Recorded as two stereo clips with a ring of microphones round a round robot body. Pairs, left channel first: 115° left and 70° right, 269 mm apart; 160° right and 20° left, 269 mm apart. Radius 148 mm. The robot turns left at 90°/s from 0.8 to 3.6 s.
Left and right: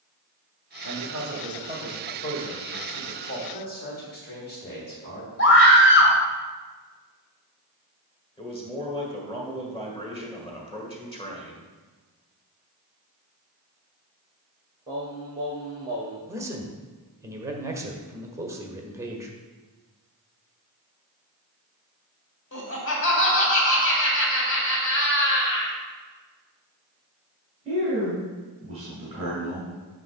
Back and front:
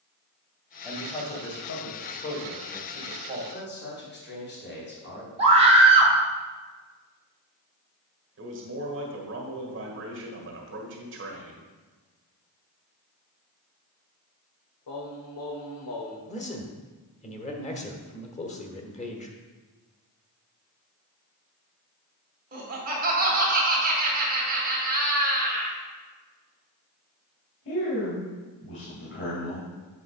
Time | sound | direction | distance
0.8 | a man speaking | 60° right | 1.9 m
3.5 | a man speaking | 170° left | 2.5 m
5.4 | a scream | 85° left | 2.5 m
8.4 | a man speaking | 45° left | 1.7 m
14.9 | singing | 145° right | 3 m
16.3 | a man speaking | 135° right | 1.4 m
22.5 | laughter | 75° left | 2.5 m
27.6 | a man speaking | 130° right | 2.5 m